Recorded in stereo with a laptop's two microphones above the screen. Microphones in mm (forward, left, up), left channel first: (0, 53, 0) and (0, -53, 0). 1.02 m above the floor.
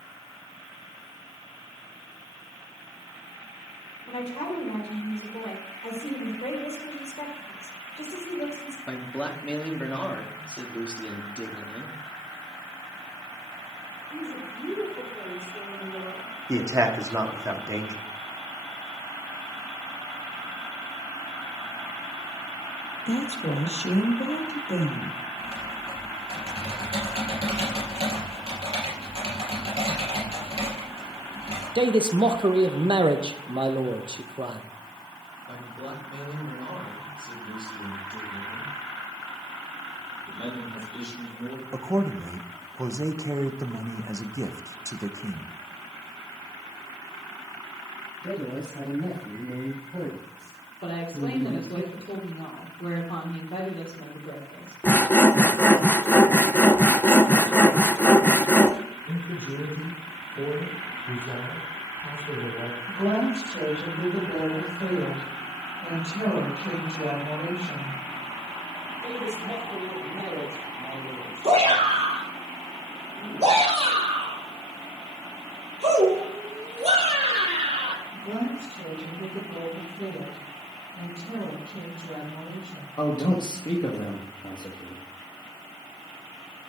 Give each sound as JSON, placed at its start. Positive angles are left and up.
{"t": 4.1, "sound": "a woman speaking", "side_deg": 80, "distance_m": 3.0}
{"t": 8.9, "sound": "a man speaking", "side_deg": 10, "distance_m": 1.9}
{"t": 14.1, "sound": "a woman speaking", "side_deg": -20, "distance_m": 3.5}
{"t": 16.5, "sound": "a man speaking", "side_deg": -30, "distance_m": 1.5}
{"t": 23.1, "sound": "a woman speaking", "side_deg": 70, "distance_m": 1.2}
{"t": 25.4, "sound": "typing on a keyboard", "side_deg": -60, "distance_m": 4.0}
{"t": 31.8, "sound": "a man speaking", "side_deg": -50, "distance_m": 0.8}
{"t": 35.5, "sound": "a man speaking", "side_deg": -50, "distance_m": 5.0}
{"t": 40.2, "sound": "a man speaking", "side_deg": -55, "distance_m": 6.0}
{"t": 41.7, "sound": "a man speaking", "side_deg": -30, "distance_m": 0.6}
{"t": 48.2, "sound": "a man speaking", "side_deg": -45, "distance_m": 5.0}
{"t": 50.8, "sound": "a woman speaking", "side_deg": 70, "distance_m": 2.5}
{"t": 54.8, "sound": "sawing", "side_deg": 20, "distance_m": 0.5}
{"t": 59.0, "sound": "a man speaking", "side_deg": -20, "distance_m": 6.0}
{"t": 62.9, "sound": "a woman speaking", "side_deg": -60, "distance_m": 5.0}
{"t": 69.0, "sound": "a man speaking", "side_deg": -25, "distance_m": 4.0}
{"t": 71.4, "sound": "a shout", "side_deg": -75, "distance_m": 3.0}
{"t": 78.1, "sound": "a woman speaking", "side_deg": -55, "distance_m": 6.0}
{"t": 83.0, "sound": "a man speaking", "side_deg": 40, "distance_m": 1.1}